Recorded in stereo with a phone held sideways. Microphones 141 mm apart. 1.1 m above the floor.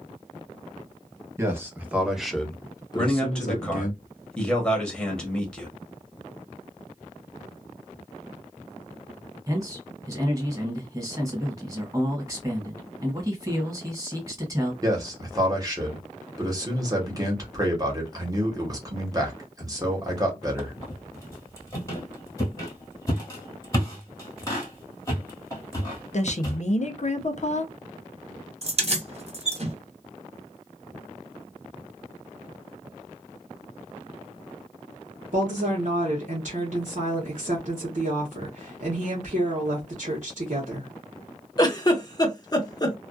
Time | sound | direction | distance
1.4 | a man speaking | 20° right (ahead or behind) | 1.2 m
3.0 | a man speaking | 5° left (ahead or behind) | 1.0 m
9.5 | a man speaking | 25° right (ahead or behind) | 1.2 m
14.8 | a man speaking | 25° right (ahead or behind) | 1.1 m
20.6 | a squeak | 20° left (ahead or behind) | 1.4 m
26.1 | a woman speaking | 55° left (ahead or behind) | 0.5 m
28.6 | keys jangling | 50° right (ahead or behind) | 0.7 m
35.3 | a woman speaking | 60° right (ahead or behind) | 0.9 m
41.6 | a giggle | 30° left (ahead or behind) | 0.7 m